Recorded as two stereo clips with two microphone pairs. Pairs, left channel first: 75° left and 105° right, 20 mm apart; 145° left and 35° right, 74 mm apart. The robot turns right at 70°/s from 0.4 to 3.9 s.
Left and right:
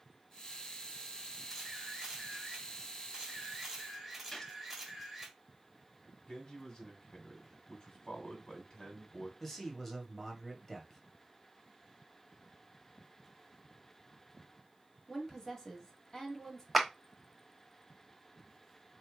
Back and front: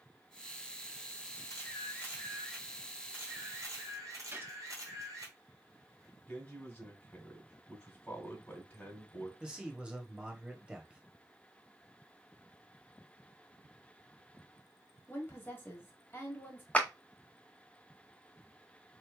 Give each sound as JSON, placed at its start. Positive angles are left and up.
{"t": 1.5, "sound": "a camera shutter", "azimuth_deg": 165, "distance_m": 2.0}
{"t": 4.3, "sound": "a gunshot", "azimuth_deg": 15, "distance_m": 0.9}
{"t": 6.3, "sound": "a man speaking", "azimuth_deg": 85, "distance_m": 1.8}
{"t": 9.4, "sound": "a man speaking", "azimuth_deg": 20, "distance_m": 1.1}
{"t": 15.1, "sound": "a woman speaking", "azimuth_deg": 115, "distance_m": 1.5}
{"t": 16.7, "sound": "a clap", "azimuth_deg": 180, "distance_m": 0.7}